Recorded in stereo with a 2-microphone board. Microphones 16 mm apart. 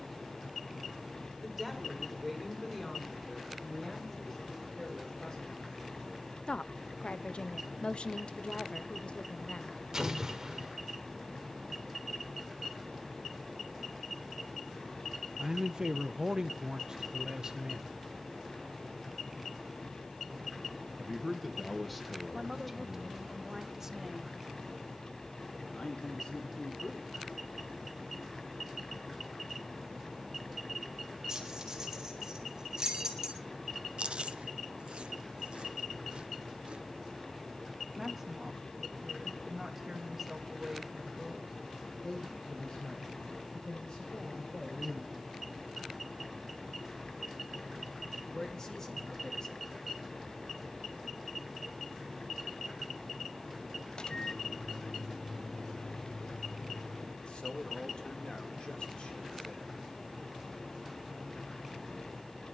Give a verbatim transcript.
The devil was waiting for the answer to the accusation of Carol's husband. Stop, cried Virginia, motioning to the driver, who was looking around. I'm in favor of holding points to the last minute. Have you heard the Taoist tale? My mother looked at me in blank dismay. I intend to see the two through. Maximoff could not tear himself away from the girl. Wait for this night, because it's a long way anyway. Wedding season for fixing. So it all turned out just as she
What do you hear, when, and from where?
1.4 s a woman speaking: centre (ahead or behind), 6 m; by 5.8 s 40° left (ahead or behind), 8 m
6.5 s a woman speaking: 65° left (ahead or behind), 0.7 m
9.9 s an explosion: 30° right (ahead or behind), 1.6 m
15.4 s a man speaking: 40° right (ahead or behind), 0.8 m
21.0 s a man speaking: centre (ahead or behind), 1.8 m
22.3 s a woman speaking: 25° right (ahead or behind), 1.3 m
25.7 s a man speaking: 65° left (ahead or behind), 1.2 m
31.3 s keys jangling: 30° right (ahead or behind), 3.5 m
34.0 s chewing: 75° right (ahead or behind), 1.0 m
38.0 s a woman speaking: 15° right (ahead or behind), 2.5 m
42.0 s a man speaking: 40° left (ahead or behind), 7.5 m
48.3 s a man speaking: 35° left (ahead or behind), 3 m
53.9 s a microwave: 45° left (ahead or behind), 0.5 m
57.2 s a man speaking: 60° left (ahead or behind), 4 m